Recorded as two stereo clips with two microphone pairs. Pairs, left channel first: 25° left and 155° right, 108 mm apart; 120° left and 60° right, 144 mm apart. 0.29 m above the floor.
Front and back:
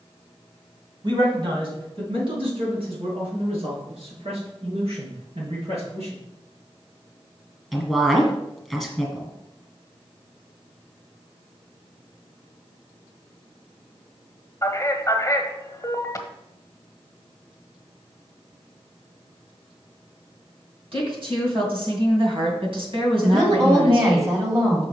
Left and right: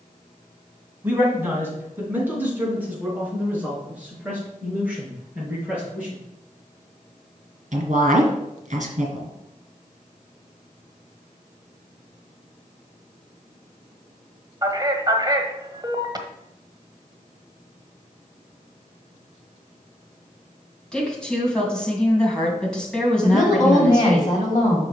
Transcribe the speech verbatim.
We recognized that mental disturbances were often the result of suppressed emotion and repressed wishing. And why? Asked Nickel. I'm hit, I'm hit. Dick, too, felt a sinking of the heart, but despair was the not written on his face. The little old man sat alone.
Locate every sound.
1.0 s a man speaking: 130° right, 2 m; by 6.1 s 135° right, 6 m
7.7 s a woman speaking: 65° right, 2 m
14.6 s a man speaking: 20° right, 1.1 m
20.9 s a woman speaking: 155° right, 2.5 m
23.2 s a woman speaking: 160° left, 2.0 m